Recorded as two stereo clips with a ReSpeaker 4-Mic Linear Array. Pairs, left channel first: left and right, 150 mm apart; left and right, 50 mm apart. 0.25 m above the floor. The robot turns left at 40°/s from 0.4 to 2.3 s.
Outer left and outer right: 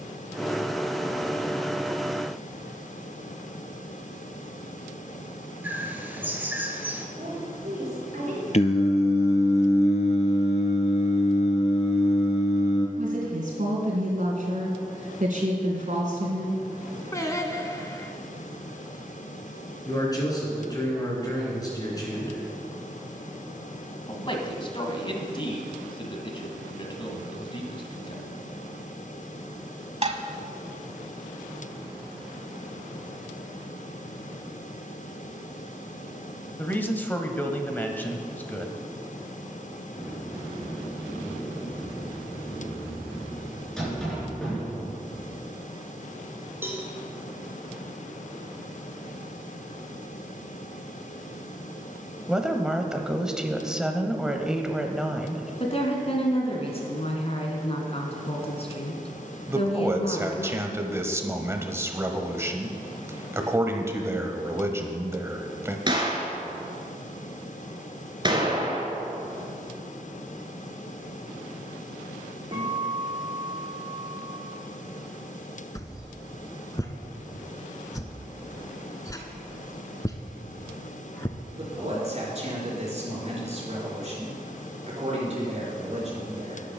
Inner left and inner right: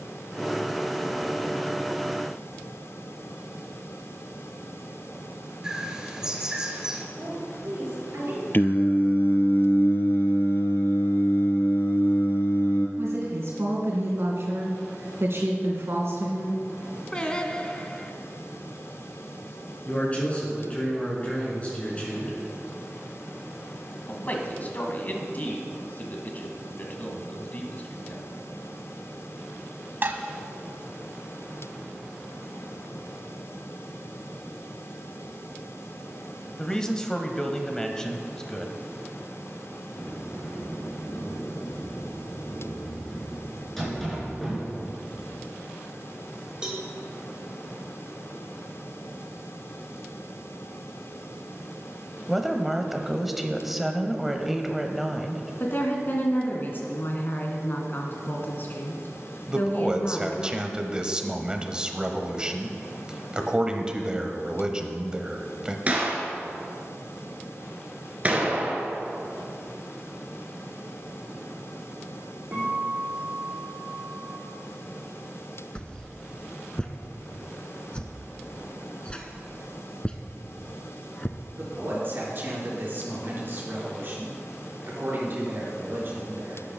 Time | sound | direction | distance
5.6 | a bird | 10° right (ahead or behind) | 1.3 m
7.2 | a woman speaking | 65° right (ahead or behind) | 3.5 m
8.5 | singing | 45° left (ahead or behind) | 1.1 m
13.0 | a woman speaking | 60° right (ahead or behind) | 3 m
17.1 | singing | 20° left (ahead or behind) | 0.8 m
19.9 | a man speaking | 25° left (ahead or behind) | 4 m
24.1 | a man speaking | 35° left (ahead or behind) | 1.6 m
30.0 | dishes clattering | 45° right (ahead or behind) | 0.9 m
36.6 | a man speaking | 15° left (ahead or behind) | 1.0 m
40.0 | a sliding door | 5° left (ahead or behind) | 4 m
46.6 | a cowbell | 15° right (ahead or behind) | 2.5 m
52.3 | a woman speaking | 5° right (ahead or behind) | 1.0 m
55.6 | a woman speaking | 40° left (ahead or behind) | 2 m
59.5 | a man speaking | 15° right (ahead or behind) | 0.9 m
65.9 | a gunshot | 30° right (ahead or behind) | 2 m
72.5 | a guitar | 30° right (ahead or behind) | 5 m
75.8 | a whoosh | 25° left (ahead or behind) | 1.0 m
81.5 | a man speaking | 45° right (ahead or behind) | 4 m